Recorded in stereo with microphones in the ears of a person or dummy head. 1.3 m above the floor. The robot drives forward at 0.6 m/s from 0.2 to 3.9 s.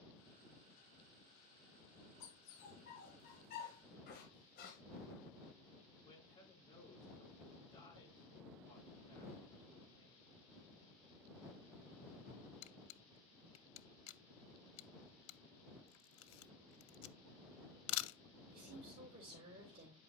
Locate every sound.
2.2 s a dog barking: 70° left (ahead or behind), 3 m; by 4.8 s 55° left (ahead or behind), 3.5 m
6.0 s a man speaking: 30° left (ahead or behind), 3.5 m
12.6 s a camera shutter: 70° left (ahead or behind), 0.6 m
18.5 s a woman speaking: 45° right (ahead or behind), 3 m